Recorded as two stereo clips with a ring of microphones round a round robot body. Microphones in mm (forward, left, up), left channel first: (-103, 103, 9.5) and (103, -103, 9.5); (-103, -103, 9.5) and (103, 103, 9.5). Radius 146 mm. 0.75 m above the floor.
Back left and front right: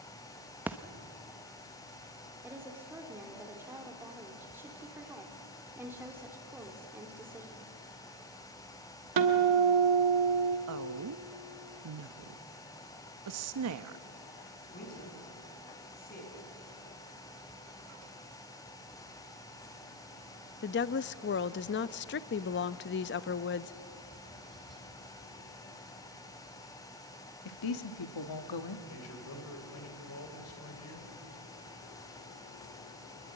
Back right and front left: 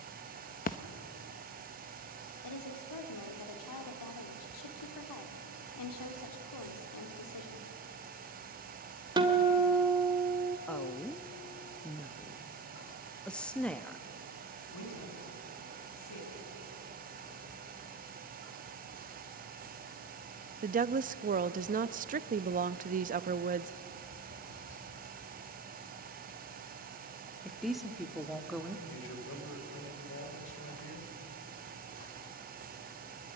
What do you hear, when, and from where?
0.7 s a splash: 120° right, 1.0 m
2.4 s a woman speaking: 130° right, 2.5 m
9.2 s a guitar: 30° right, 2 m
10.7 s a woman speaking: 50° right, 0.8 m
14.7 s a woman speaking: 165° right, 7 m
20.6 s a woman speaking: 100° left, 0.5 m
23.9 s tapping: 135° right, 5 m
27.4 s a woman speaking: 135° left, 1.3 m
28.9 s a man speaking: 175° left, 3.5 m